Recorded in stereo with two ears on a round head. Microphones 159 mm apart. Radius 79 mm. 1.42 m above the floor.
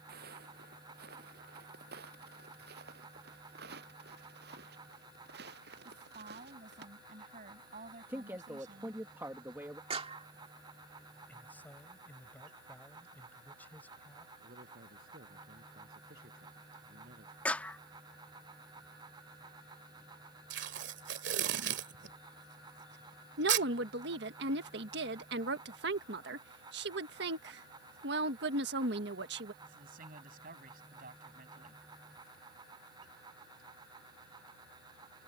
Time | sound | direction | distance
0.1 | footsteps | 60° right (ahead or behind) | ?
5.8 | a woman speaking | 45° right (ahead or behind) | ?
8.1 | a man speaking | 15° right (ahead or behind) | ?
9.9 | a clap | 35° right (ahead or behind) | ?
11.3 | a man speaking | 10° left (ahead or behind) | ?
14.4 | a man speaking | 55° right (ahead or behind) | ?
17.4 | a clap | 10° left (ahead or behind) | ?
20.5 | tape being pulled | 70° right (ahead or behind) | ?
23.4 | a woman speaking | 70° right (ahead or behind) | ?
29.6 | a man speaking | 50° right (ahead or behind) | ?